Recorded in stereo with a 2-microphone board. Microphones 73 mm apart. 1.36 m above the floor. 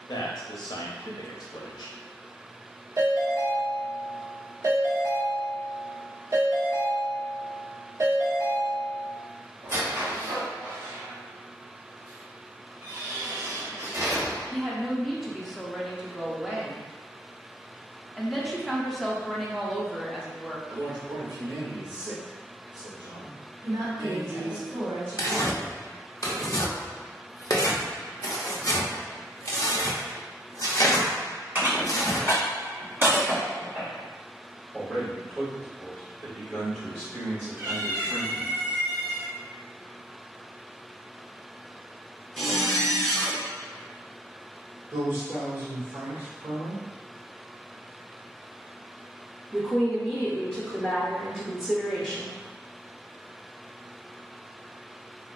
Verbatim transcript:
That's the scientific explanation. He had no need to be so ready to go away. And then she found herself running all over, as it were. What if humanity is sick? Said John. Not getting to this floor as you want. Already the toilet bowl had begun to experience a kind of shrinking. Those thousand francs, Colonel? The Queen immediately took the matter into consideration.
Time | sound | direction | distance
0.1 | a man speaking | 75° left (ahead or behind) | 0.6 m
3.0 | a ringtone | 45° right (ahead or behind) | 1.1 m
9.6 | a squeak | 45° right (ahead or behind) | 1.0 m
14.5 | a woman speaking | centre (ahead or behind) | 0.6 m
20.7 | a man speaking | 60° right (ahead or behind) | 1.0 m
23.6 | a woman speaking | 60° right (ahead or behind) | 1.1 m
25.2 | tearing paper | 50° left (ahead or behind) | 0.5 m
31.6 | crushing | 30° right (ahead or behind) | 1.9 m
34.7 | a man speaking | 5° left (ahead or behind) | 1.7 m
37.6 | a cat meowing | 40° right (ahead or behind) | 1.3 m
42.4 | a zipper | 5° left (ahead or behind) | 0.8 m
44.9 | a man speaking | 35° right (ahead or behind) | 1.3 m
49.5 | a woman speaking | centre (ahead or behind) | 0.5 m